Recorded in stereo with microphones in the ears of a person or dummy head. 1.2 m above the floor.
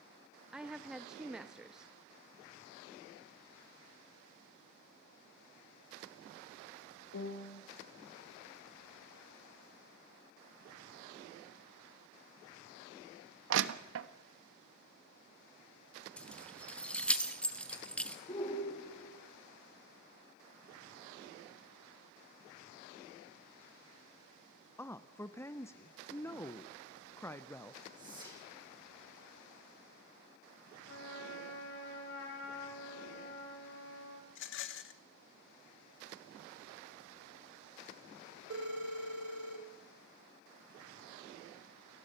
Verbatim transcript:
I have had two masters. Ah, for Pansy. No, cried Ralph.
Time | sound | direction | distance
0.5 | a woman speaking | 10° right (ahead or behind) | 0.6 m
7.1 | a piano | 50° left (ahead or behind) | 1.6 m
13.5 | crushing | 70° right (ahead or behind) | 1.0 m
16.2 | keys jangling | 10° left (ahead or behind) | 0.9 m
18.3 | a shout | 20° left (ahead or behind) | 2.5 m
24.8 | a woman speaking | centre (ahead or behind) | 0.6 m
28.0 | whispering | 25° right (ahead or behind) | 4 m
30.9 | a trumpet | 80° left | 3.5 m
34.3 | a rattle | 50° left (ahead or behind) | 1.0 m
38.5 | a phone ringing | 75° right (ahead or behind) | 2.5 m